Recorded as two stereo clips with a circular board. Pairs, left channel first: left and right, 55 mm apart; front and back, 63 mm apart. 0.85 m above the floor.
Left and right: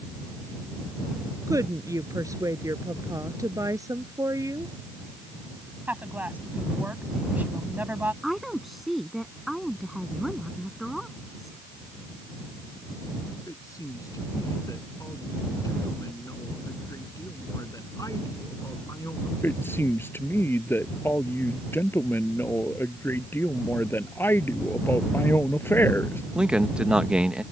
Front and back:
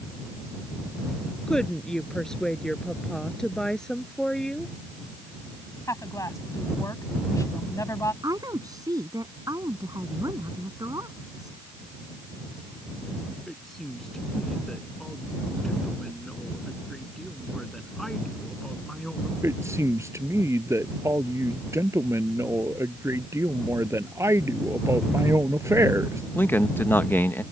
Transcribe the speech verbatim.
Couldn't you persuade your papa to buy some for you? Half a glass would work. She will never buy. I don't see that I am to have your love after all. It seems to me that all you gentlemen know a great deal more than I do about my own. It seems to me that all you gentlemen know a great deal more than I do about my own affairs. Lincoln did not gain any.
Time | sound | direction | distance
1.5 | a woman speaking | 80° right | ?
5.9 | a woman speaking | 30° right | ?
8.2 | a woman speaking | straight behind | ?
13.5 | a man speaking | 85° left | ?
19.4 | a man speaking | 140° left | ?
26.4 | a man speaking | 25° right | ?